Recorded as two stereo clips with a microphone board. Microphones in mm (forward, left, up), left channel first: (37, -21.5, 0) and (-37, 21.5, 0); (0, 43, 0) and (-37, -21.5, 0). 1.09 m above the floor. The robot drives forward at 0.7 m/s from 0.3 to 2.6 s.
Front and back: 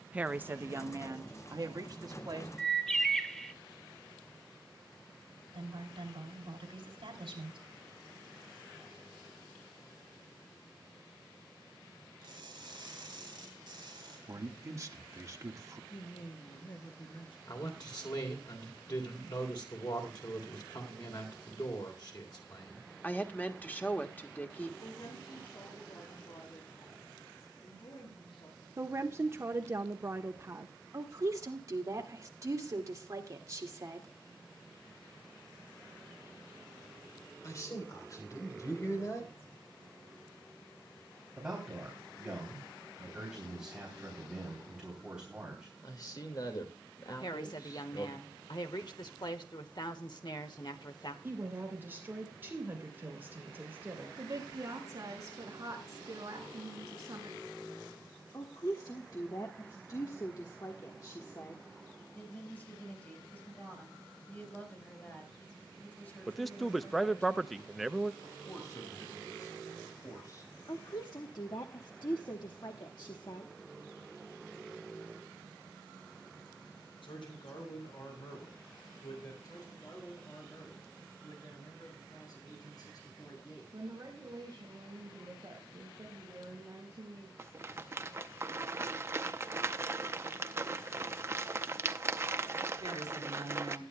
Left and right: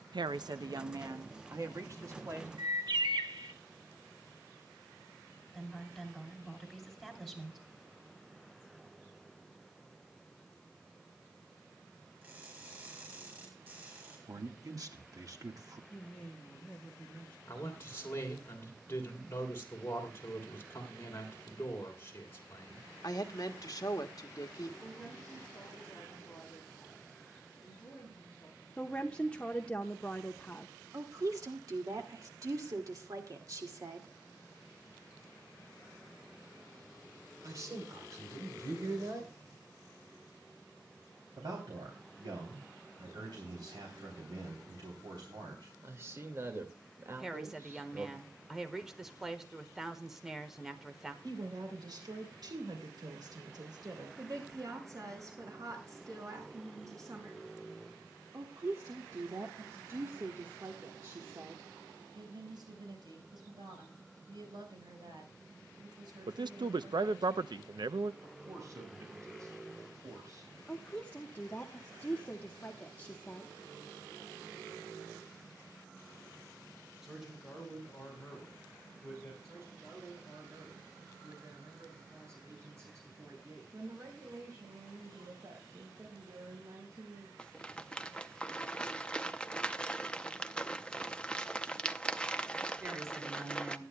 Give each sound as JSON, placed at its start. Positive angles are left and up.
{"t": 0.1, "sound": "a woman speaking", "azimuth_deg": -135, "distance_m": 0.5}
{"t": 2.6, "sound": "a bird", "azimuth_deg": -115, "distance_m": 0.7}
{"t": 5.5, "sound": "a woman speaking", "azimuth_deg": 160, "distance_m": 2.5}
{"t": 12.2, "sound": "crushing", "azimuth_deg": 180, "distance_m": 7.0}
{"t": 14.3, "sound": "a man speaking", "azimuth_deg": -155, "distance_m": 1.5}
{"t": 15.9, "sound": "a man speaking", "azimuth_deg": -10, "distance_m": 1.2}
{"t": 17.5, "sound": "a man speaking", "azimuth_deg": 5, "distance_m": 3.0}
{"t": 23.0, "sound": "a woman speaking", "azimuth_deg": 35, "distance_m": 1.2}
{"t": 24.8, "sound": "a woman speaking", "azimuth_deg": -15, "distance_m": 9.0}
{"t": 28.8, "sound": "a woman speaking", "azimuth_deg": 120, "distance_m": 0.8}
{"t": 30.9, "sound": "a woman speaking", "azimuth_deg": -160, "distance_m": 2.0}
{"t": 37.4, "sound": "a man speaking", "azimuth_deg": -80, "distance_m": 3.5}
{"t": 41.4, "sound": "a man speaking", "azimuth_deg": -130, "distance_m": 3.0}
{"t": 45.8, "sound": "a man speaking", "azimuth_deg": -70, "distance_m": 1.8}
{"t": 47.2, "sound": "a woman speaking", "azimuth_deg": -35, "distance_m": 1.2}
{"t": 51.2, "sound": "a woman speaking", "azimuth_deg": -145, "distance_m": 3.0}
{"t": 54.2, "sound": "a woman speaking", "azimuth_deg": -160, "distance_m": 5.5}
{"t": 58.3, "sound": "a woman speaking", "azimuth_deg": -75, "distance_m": 1.3}
{"t": 62.1, "sound": "a woman speaking", "azimuth_deg": -100, "distance_m": 4.5}
{"t": 66.3, "sound": "a man speaking", "azimuth_deg": -120, "distance_m": 0.6}
{"t": 68.2, "sound": "a man speaking", "azimuth_deg": -80, "distance_m": 4.5}
{"t": 70.7, "sound": "a woman speaking", "azimuth_deg": 0, "distance_m": 0.9}
{"t": 77.0, "sound": "a man speaking", "azimuth_deg": -35, "distance_m": 7.0}
{"t": 79.4, "sound": "a man speaking", "azimuth_deg": -70, "distance_m": 7.5}
{"t": 83.7, "sound": "a woman speaking", "azimuth_deg": -160, "distance_m": 4.0}
{"t": 87.4, "sound": "a rattle", "azimuth_deg": 125, "distance_m": 0.5}
{"t": 92.8, "sound": "a woman speaking", "azimuth_deg": -170, "distance_m": 8.0}